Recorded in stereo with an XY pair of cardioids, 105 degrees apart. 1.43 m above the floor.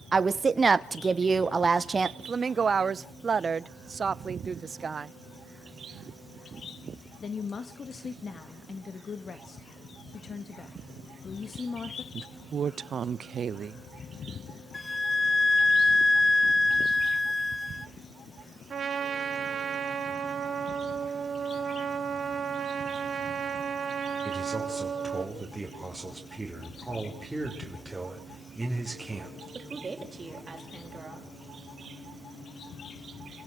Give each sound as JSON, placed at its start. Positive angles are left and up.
{"t": 0.1, "sound": "a woman speaking", "azimuth_deg": -30, "distance_m": 1.3}
{"t": 2.2, "sound": "a woman speaking", "azimuth_deg": -35, "distance_m": 0.7}
{"t": 7.2, "sound": "a woman speaking", "azimuth_deg": 40, "distance_m": 1.8}
{"t": 12.1, "sound": "a woman speaking", "azimuth_deg": -50, "distance_m": 0.9}
{"t": 14.7, "sound": "a flute", "azimuth_deg": 15, "distance_m": 1.1}
{"t": 18.7, "sound": "a trumpet", "azimuth_deg": -45, "distance_m": 3.0}
{"t": 24.2, "sound": "a man speaking", "azimuth_deg": -5, "distance_m": 6.0}
{"t": 29.5, "sound": "a woman speaking", "azimuth_deg": -25, "distance_m": 6.0}